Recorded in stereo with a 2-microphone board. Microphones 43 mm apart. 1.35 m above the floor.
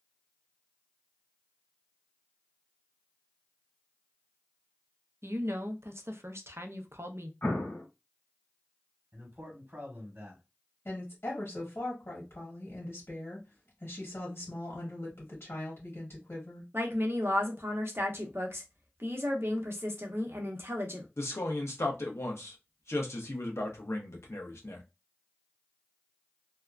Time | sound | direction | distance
5.2 | a woman speaking | 75° right (ahead or behind) | 0.5 m
7.4 | an explosion | 50° left (ahead or behind) | 1.8 m
9.1 | a man speaking | 55° right (ahead or behind) | 1.2 m
10.8 | a woman speaking | 65° left (ahead or behind) | 1.3 m
16.7 | a woman speaking | 65° right (ahead or behind) | 0.8 m
21.2 | a man speaking | 85° left | 0.8 m